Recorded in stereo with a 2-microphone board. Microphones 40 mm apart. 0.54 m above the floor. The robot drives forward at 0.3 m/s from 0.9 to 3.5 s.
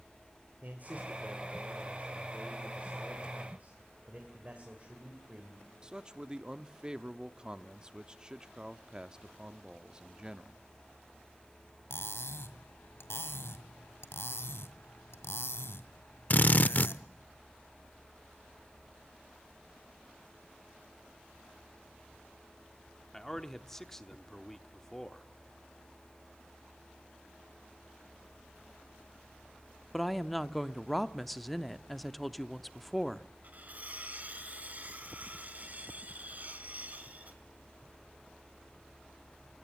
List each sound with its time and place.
0.6 s a man speaking: 40° right (ahead or behind), 2 m; by 5.6 s 35° right (ahead or behind), 2.5 m
5.8 s a man speaking: 20° right (ahead or behind), 0.6 m
11.9 s cutlery clinking: 85° left, 1.8 m
16.3 s a drill: 45° left (ahead or behind), 0.6 m
23.1 s a man speaking: 10° left (ahead or behind), 0.9 m
29.9 s a woman speaking: centre (ahead or behind), 0.7 m
33.4 s cutlery clinking: 40° right (ahead or behind), 3 m